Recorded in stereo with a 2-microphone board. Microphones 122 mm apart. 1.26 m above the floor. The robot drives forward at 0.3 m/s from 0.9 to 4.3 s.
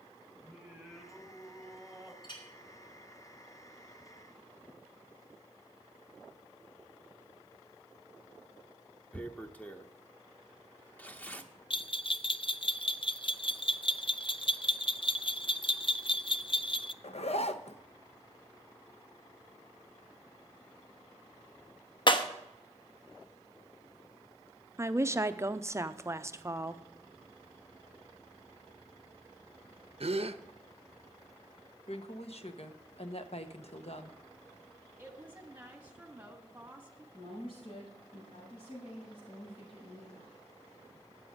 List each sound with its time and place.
0.4 s singing: centre (ahead or behind), 3 m; by 2.1 s 5° right (ahead or behind), 2.5 m
2.2 s a clink: 40° left (ahead or behind), 3 m
9.1 s tearing paper: 15° left (ahead or behind), 0.9 m
11.7 s a bell: 45° left (ahead or behind), 0.5 m
17.0 s a zipper: 60° left (ahead or behind), 0.7 m
22.1 s breaking glass: 40° left (ahead or behind), 1.1 m
24.8 s a woman speaking: 20° right (ahead or behind), 0.5 m
30.0 s a gasp: 55° right (ahead or behind), 0.6 m
31.9 s a woman speaking: 60° left (ahead or behind), 1.1 m
35.0 s a woman speaking: 15° right (ahead or behind), 1.9 m
37.1 s a woman speaking: 60° left (ahead or behind), 7 m